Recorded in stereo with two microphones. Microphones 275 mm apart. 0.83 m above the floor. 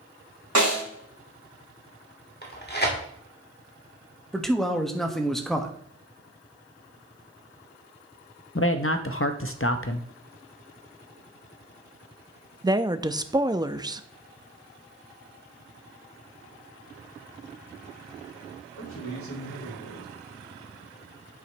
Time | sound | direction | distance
0.6 | a snare drum | 85° right | 2.5 m
2.4 | tearing paper | 35° left (ahead or behind) | 1.9 m
4.3 | a man speaking | centre (ahead or behind) | 1.3 m
8.6 | a man speaking | 50° left (ahead or behind) | 0.7 m
12.6 | a woman speaking | 15° right (ahead or behind) | 0.5 m
18.8 | a man speaking | 75° left (ahead or behind) | 4 m